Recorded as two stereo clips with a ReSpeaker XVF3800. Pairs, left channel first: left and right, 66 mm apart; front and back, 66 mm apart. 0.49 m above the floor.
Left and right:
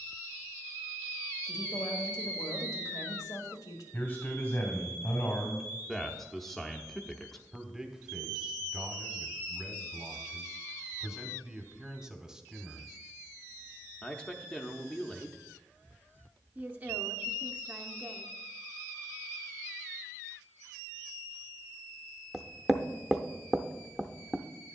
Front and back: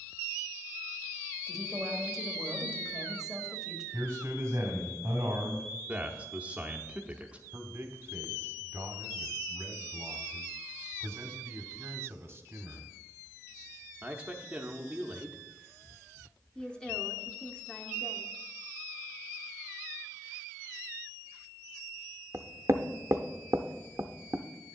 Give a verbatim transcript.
Did he go out into the world and declare himself the future? Here stood his enemy, unarmed. That's the scientific explanation. Her big face, dotted with red blotches, presented the appearance of a skimmer. I expect your dinner will be late. He is ill. He thinks that I am dead.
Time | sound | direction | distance
1.5 | a woman speaking | 100° left | 1.5 m
3.9 | a man speaking | 135° left | 2.5 m
5.9 | a man speaking | 170° left | 0.7 m
7.5 | a man speaking | 165° right | 0.9 m
14.0 | a man speaking | 145° left | 0.7 m
16.6 | a woman speaking | 60° right | 0.9 m
22.3 | knocking | 170° right | 0.5 m